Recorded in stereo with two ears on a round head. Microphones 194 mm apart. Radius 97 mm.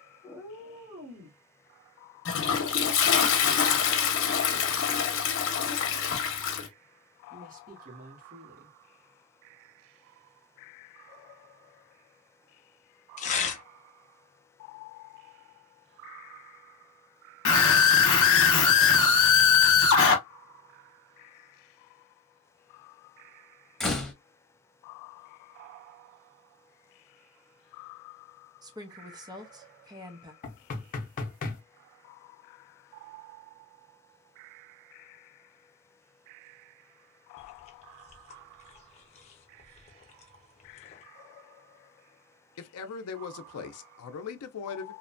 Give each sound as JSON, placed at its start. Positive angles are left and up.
{"t": 0.2, "sound": "a cat meowing", "side_deg": 0, "distance_m": 0.8}
{"t": 2.2, "sound": "a toilet flushing", "side_deg": 60, "distance_m": 0.8}
{"t": 7.3, "sound": "a man speaking", "side_deg": -40, "distance_m": 1.0}
{"t": 13.2, "sound": "tearing paper", "side_deg": 35, "distance_m": 0.6}
{"t": 17.4, "sound": "a scream", "side_deg": 60, "distance_m": 0.8}
{"t": 23.8, "sound": "a door slam", "side_deg": 0, "distance_m": 0.6}
{"t": 28.6, "sound": "a woman speaking", "side_deg": -20, "distance_m": 0.7}
{"t": 30.4, "sound": "knocking", "side_deg": 40, "distance_m": 0.6}
{"t": 37.4, "sound": "chewing", "side_deg": 30, "distance_m": 0.7}
{"t": 42.6, "sound": "a man speaking", "side_deg": 75, "distance_m": 0.5}